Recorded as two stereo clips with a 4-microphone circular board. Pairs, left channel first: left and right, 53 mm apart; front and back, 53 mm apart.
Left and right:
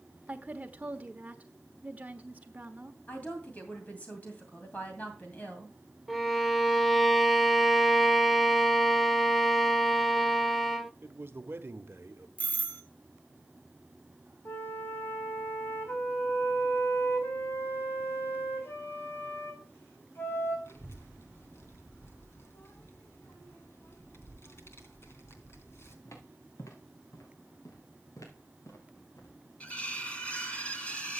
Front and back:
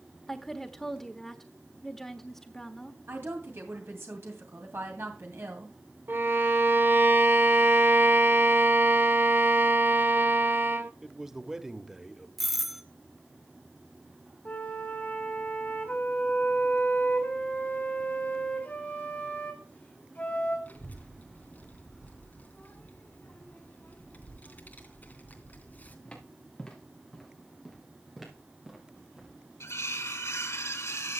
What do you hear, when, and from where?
0.3 s a woman speaking: 80° right, 1.2 m
3.1 s a woman speaking: 145° left, 2.5 m
6.1 s a violin: straight behind, 0.7 m
11.0 s a man speaking: 100° right, 1.1 m
12.4 s a doorbell: 100° left, 1.3 m
14.4 s a flute: 55° left, 3 m
20.7 s a child speaking: 55° left, 3 m
26.1 s footsteps: 70° left, 4 m; by 29.3 s 105° left, 5.5 m
29.6 s cutlery clinking: 25° left, 2 m